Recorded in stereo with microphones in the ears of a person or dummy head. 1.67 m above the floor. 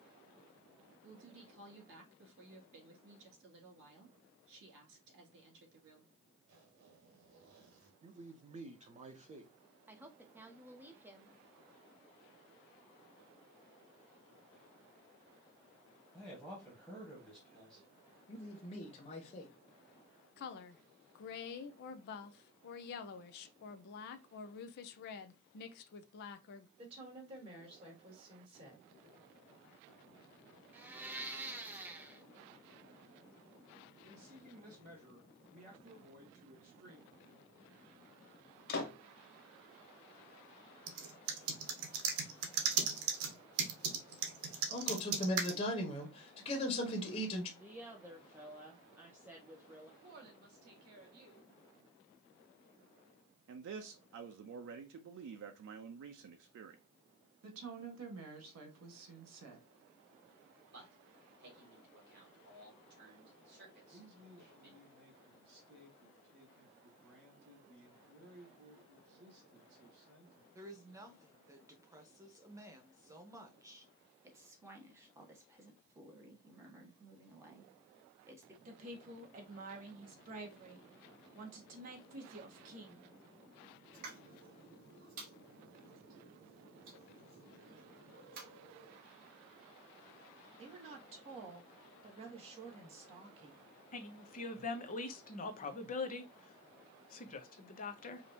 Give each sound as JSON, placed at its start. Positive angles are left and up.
{"t": 1.0, "sound": "a woman speaking", "side_deg": -65, "distance_m": 2.5}
{"t": 6.5, "sound": "a zipper", "side_deg": -65, "distance_m": 1.9}
{"t": 8.0, "sound": "a man speaking", "side_deg": -35, "distance_m": 0.7}
{"t": 9.9, "sound": "a woman speaking", "side_deg": -10, "distance_m": 0.7}
{"t": 16.1, "sound": "a man speaking", "side_deg": 0, "distance_m": 1.7}
{"t": 18.3, "sound": "a man speaking", "side_deg": 35, "distance_m": 0.9}
{"t": 20.4, "sound": "a woman speaking", "side_deg": 55, "distance_m": 0.6}
{"t": 26.8, "sound": "a woman speaking", "side_deg": -35, "distance_m": 3.0}
{"t": 30.7, "sound": "a blender", "side_deg": -10, "distance_m": 0.7}
{"t": 34.0, "sound": "a man speaking", "side_deg": -40, "distance_m": 1.8}
{"t": 38.7, "sound": "a door slam", "side_deg": 55, "distance_m": 1.1}
{"t": 40.9, "sound": "typing on a keyboard", "side_deg": -80, "distance_m": 1.0}
{"t": 44.7, "sound": "a man speaking", "side_deg": 30, "distance_m": 1.3}
{"t": 47.6, "sound": "a woman speaking", "side_deg": -10, "distance_m": 0.8}
{"t": 50.0, "sound": "a woman speaking", "side_deg": -55, "distance_m": 2.5}
{"t": 53.5, "sound": "a man speaking", "side_deg": -70, "distance_m": 0.6}
{"t": 57.4, "sound": "a woman speaking", "side_deg": -80, "distance_m": 1.6}
{"t": 60.7, "sound": "a man speaking", "side_deg": -55, "distance_m": 2.0}
{"t": 63.9, "sound": "a man speaking", "side_deg": -65, "distance_m": 3.0}
{"t": 70.5, "sound": "a woman speaking", "side_deg": -15, "distance_m": 1.0}
{"t": 74.2, "sound": "a woman speaking", "side_deg": -15, "distance_m": 1.5}
{"t": 78.7, "sound": "a woman speaking", "side_deg": -45, "distance_m": 1.4}
{"t": 83.9, "sound": "a pop", "side_deg": -45, "distance_m": 1.4}
{"t": 90.6, "sound": "a woman speaking", "side_deg": -35, "distance_m": 1.7}
{"t": 93.9, "sound": "a woman speaking", "side_deg": 45, "distance_m": 0.6}